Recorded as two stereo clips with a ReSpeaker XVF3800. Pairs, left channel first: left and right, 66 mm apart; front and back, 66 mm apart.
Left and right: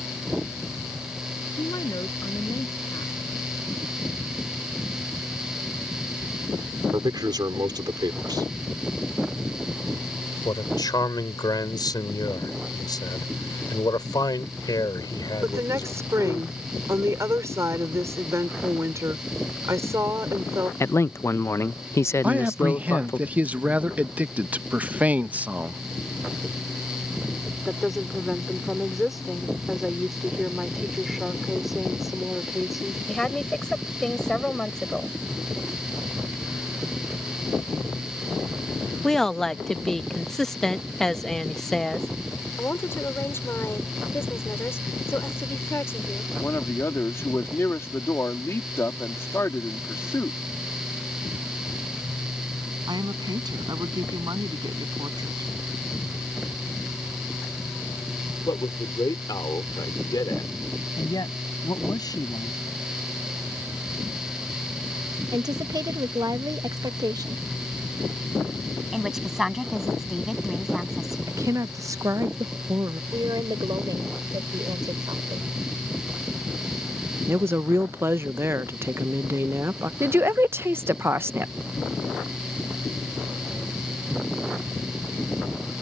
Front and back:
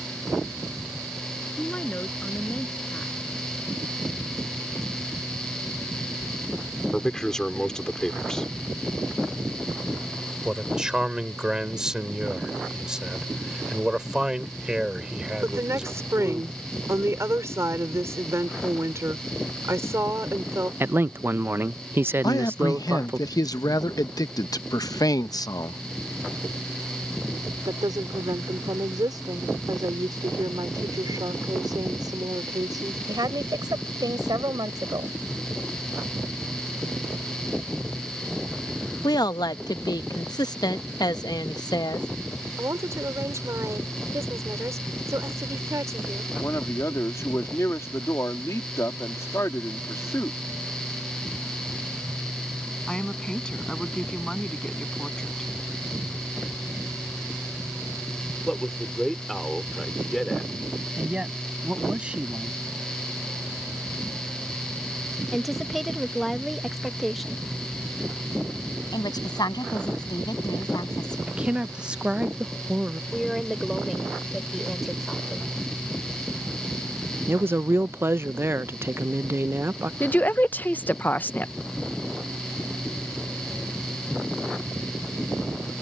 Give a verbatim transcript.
See my notes on the notes tab. Her pictures are in most of the papers. What a charming grand seigneur, he said, and what a fine air he had. But with the next his spring, on the other side of this eventful winter, I saw and felt... At length one morning, he said in a slow, thoughtful... that he is rather addicted to profane song. That doesn't prevent them from existing, as I used to hear my teacher Charcot say in similar cases. He had me fix up the thing several months ago. We all like to be consistent, as Annie says. I wanted to arrange my business matters so as to be fair to you. One of the others, who was nearest the door, leaped up and started in pursuit. I am a painter. I will give you money to get your portrait. What was the great owl trying to get at? And yet, what was she like? Anticipated with lively expectation. In which Cassandra visits David Gray's ancestry. I cannot describe the horror. We are in the gloaming market, he answered softly. It was a real pleasure there to take a midday nap. Did you ever taste a parsnip?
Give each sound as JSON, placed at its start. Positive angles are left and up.
{"t": 1.6, "sound": "a woman speaking", "azimuth_deg": 70}
{"t": 6.9, "sound": "a man speaking", "azimuth_deg": -80}
{"t": 10.4, "sound": "a man speaking", "azimuth_deg": 100}
{"t": 15.4, "sound": "a woman speaking", "azimuth_deg": -135}
{"t": 20.8, "sound": "a man speaking", "azimuth_deg": 130}
{"t": 22.2, "sound": "a man speaking", "azimuth_deg": -20}
{"t": 27.6, "sound": "a woman speaking", "azimuth_deg": -175}
{"t": 33.1, "sound": "a woman speaking", "azimuth_deg": 170}
{"t": 39.0, "sound": "a woman speaking", "azimuth_deg": 5}
{"t": 42.6, "sound": "a woman speaking", "azimuth_deg": 140}
{"t": 46.4, "sound": "a man speaking", "azimuth_deg": 40}
{"t": 52.9, "sound": "a woman speaking", "azimuth_deg": -80}
{"t": 58.5, "sound": "a man speaking", "azimuth_deg": 85}
{"t": 61.0, "sound": "a man speaking", "azimuth_deg": 105}
{"t": 65.3, "sound": "a woman speaking", "azimuth_deg": -90}
{"t": 68.9, "sound": "a woman speaking", "azimuth_deg": -5}
{"t": 71.3, "sound": "a woman speaking", "azimuth_deg": -105}
{"t": 73.1, "sound": "a woman speaking", "azimuth_deg": -90}
{"t": 77.3, "sound": "a woman speaking", "azimuth_deg": -130}
{"t": 80.0, "sound": "a woman speaking", "azimuth_deg": -50}